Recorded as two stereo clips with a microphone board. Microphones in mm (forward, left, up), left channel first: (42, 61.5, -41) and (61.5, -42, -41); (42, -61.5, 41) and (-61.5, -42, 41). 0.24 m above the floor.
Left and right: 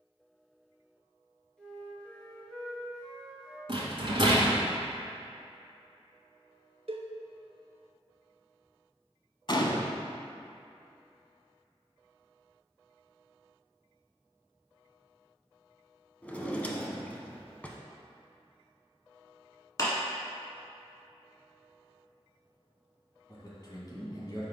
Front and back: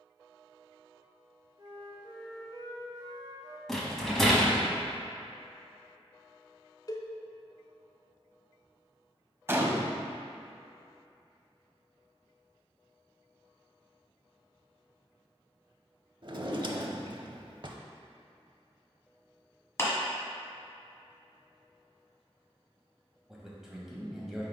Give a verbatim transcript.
With drinking and your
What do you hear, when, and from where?
1.6 s a flute: 170° right, 2 m
3.7 s a rattle: 95° right, 1.2 m
6.9 s a cowbell: 65° right, 0.6 m
9.5 s a gunshot: 110° left, 0.6 m
16.2 s a drawer: 170° left, 0.6 m
19.8 s a clap: 50° left, 1.6 m
23.3 s a man speaking: 85° left, 1.6 m